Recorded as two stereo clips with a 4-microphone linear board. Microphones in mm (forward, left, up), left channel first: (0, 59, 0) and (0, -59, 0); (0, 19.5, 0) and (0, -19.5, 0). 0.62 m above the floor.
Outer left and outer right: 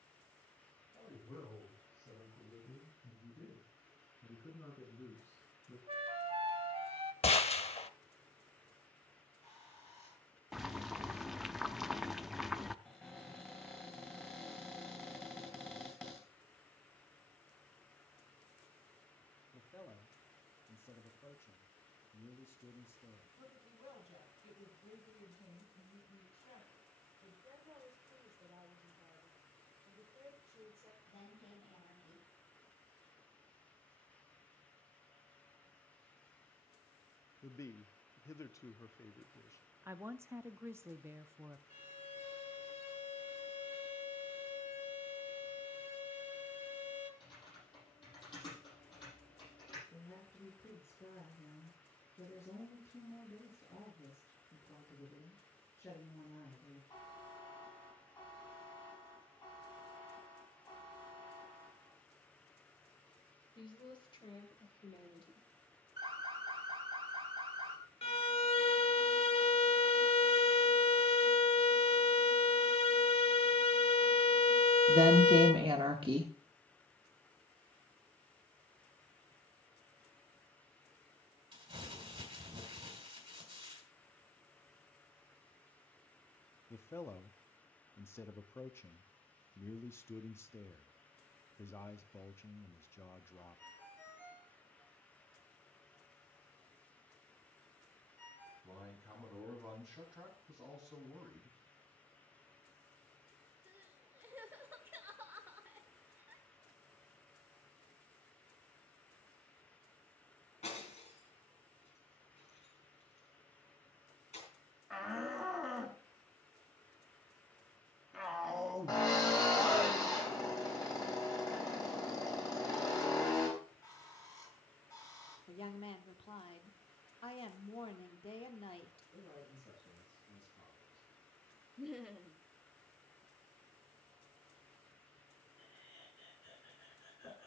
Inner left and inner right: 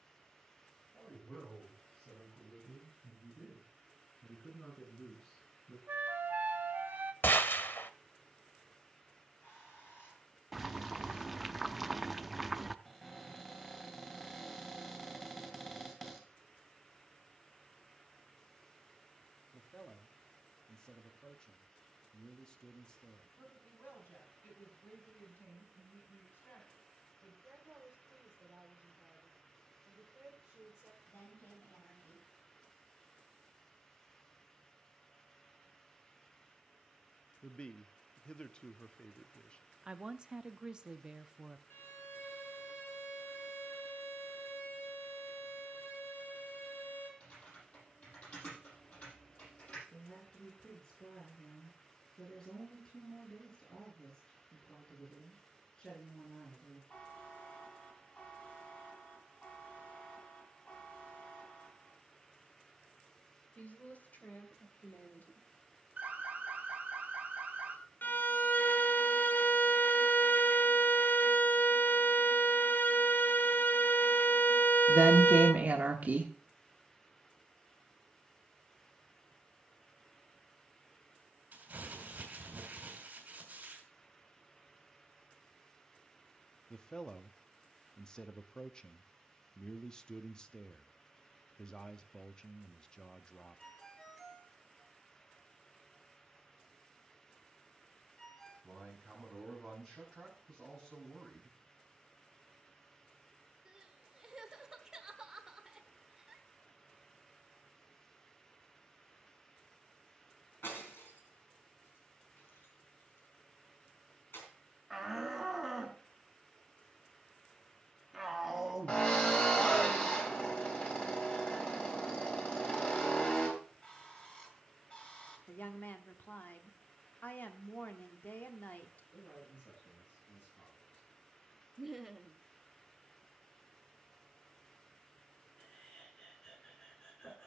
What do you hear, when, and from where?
0.9 s a man speaking: 30° left (ahead or behind), 9 m; by 5.8 s 20° left (ahead or behind), 6.5 m
5.9 s a flute: 60° right (ahead or behind), 0.7 m
7.2 s a gunshot: 65° left (ahead or behind), 0.6 m
9.2 s a bird: 70° left (ahead or behind), 7 m
10.5 s boiling: 5° right (ahead or behind), 0.5 m
12.8 s a cupboard door: 10° left (ahead or behind), 3 m
19.5 s a man speaking: 20° left (ahead or behind), 1.2 m
23.4 s a woman speaking: 60° left (ahead or behind), 4.5 m
27.4 s a woman speaking: 20° right (ahead or behind), 2 m
31.1 s a woman speaking: 65° left (ahead or behind), 4 m
37.4 s a man speaking: 25° left (ahead or behind), 0.6 m
39.8 s a woman speaking: 20° right (ahead or behind), 0.6 m
41.7 s a violin: 75° left (ahead or behind), 1.9 m
47.2 s typing on a keyboard: 45° left (ahead or behind), 8 m
49.9 s a woman speaking: 25° left (ahead or behind), 9 m
56.9 s a buzzer: 40° left (ahead or behind), 3.5 m
63.5 s a woman speaking: 50° left (ahead or behind), 3 m
66.0 s an alarm: 40° right (ahead or behind), 4.5 m
68.0 s a violin: 60° left (ahead or behind), 0.6 m
74.9 s a woman speaking: 50° right (ahead or behind), 1.3 m
81.5 s crumpling: 45° right (ahead or behind), 3 m
86.7 s a man speaking: 20° left (ahead or behind), 0.6 m
93.6 s a ringtone: 20° left (ahead or behind), 5 m
98.6 s a man speaking: 10° left (ahead or behind), 4.5 m
103.7 s crying: 20° right (ahead or behind), 1.3 m
110.6 s breaking glass: 85° left, 4 m
114.9 s a shout: 5° right (ahead or behind), 1.2 m
118.9 s a drill: 35° left (ahead or behind), 4 m
123.6 s a bird: 30° left (ahead or behind), 2.5 m
125.5 s a woman speaking: 55° left (ahead or behind), 1.2 m
129.1 s a man speaking: 50° left (ahead or behind), 8 m
131.8 s laughter: 5° right (ahead or behind), 0.6 m
135.6 s laughter: 35° left (ahead or behind), 9 m